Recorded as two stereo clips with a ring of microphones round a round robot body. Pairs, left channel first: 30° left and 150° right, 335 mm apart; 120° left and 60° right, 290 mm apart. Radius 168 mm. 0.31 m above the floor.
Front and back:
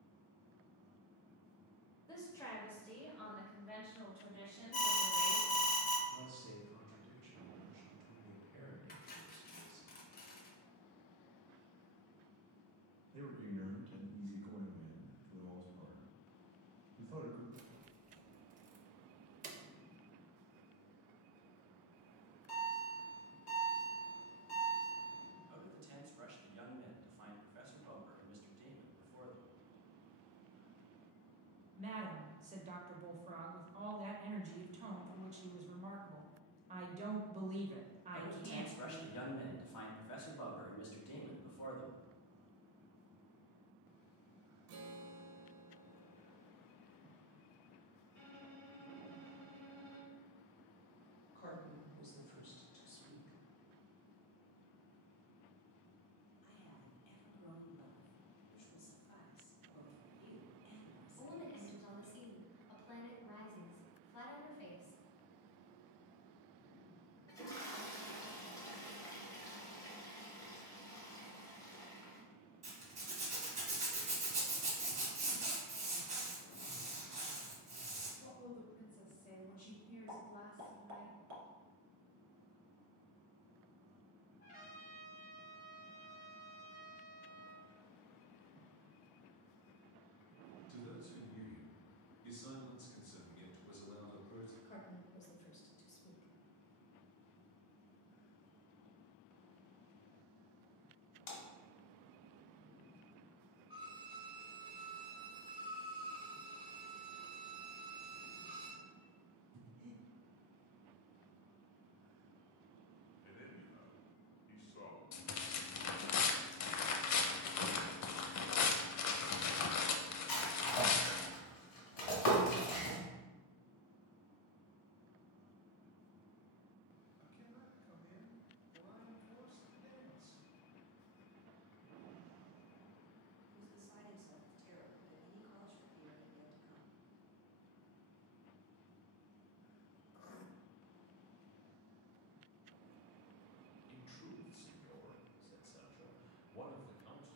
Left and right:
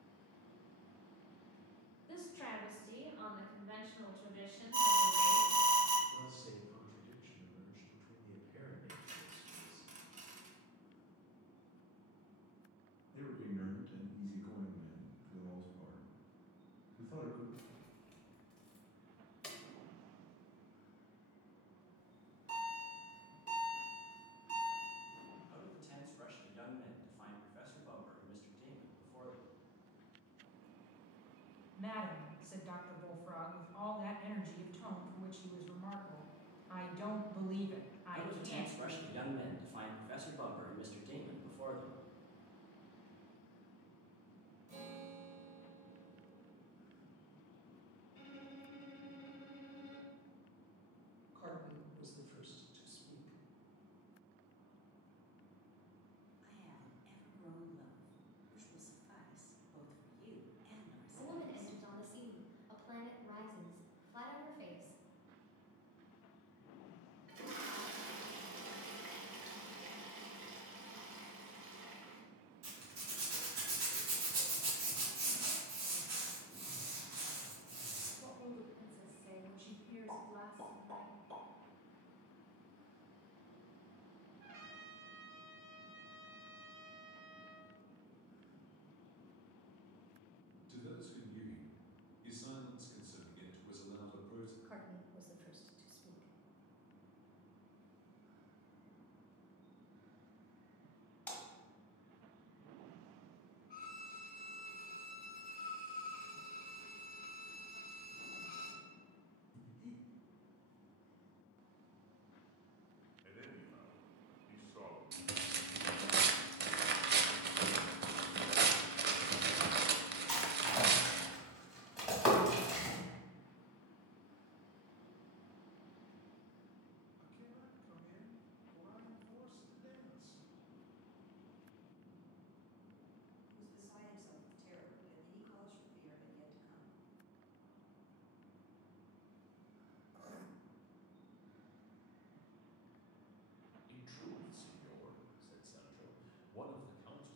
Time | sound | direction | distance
2.1 | a woman speaking | 90° left | 0.9 m
4.7 | an alarm | 5° right | 0.7 m
6.1 | a man speaking | 125° right | 1.8 m
8.9 | cutlery clinking | 15° right | 0.7 m
13.1 | a man speaking | 170° left | 1.0 m
17.5 | keys jangling | 160° right | 0.5 m
22.0 | a bell | 25° right | 2 m
25.5 | a man speaking | 150° right | 1.3 m
31.8 | a woman speaking | 160° right | 0.9 m
38.1 | a man speaking | 5° left | 1.8 m
44.7 | a guitar | 120° right | 0.5 m
48.1 | a violin | 115° left | 1.5 m
51.4 | a woman speaking | 10° right | 1.6 m
56.4 | a woman speaking | 30° left | 2.0 m
61.2 | a woman speaking | 15° left | 2 m
67.3 | a toilet flushing | 45° right | 1.0 m
72.6 | a zipper | 85° right | 2 m
78.2 | a woman speaking | 10° left | 1.5 m
80.1 | a pop | 110° right | 1.5 m
84.4 | a trumpet | 35° right | 1.3 m
90.7 | a man speaking | 5° left | 2 m
94.6 | a woman speaking | 15° left | 0.9 m
101.3 | a splash | 35° left | 1.5 m
103.7 | a violin | 145° left | 0.5 m
109.5 | breathing | 150° left | 1.2 m
113.2 | a man speaking | 15° left | 0.9 m
115.1 | tearing paper | 5° right | 0.5 m
120.3 | a rattle | 30° left | 1.9 m
127.2 | a man speaking | 90° right | 1.1 m
133.5 | a woman speaking | 125° right | 1.8 m
140.1 | writing | 5° left | 0.6 m
143.9 | a man speaking | 70° left | 0.9 m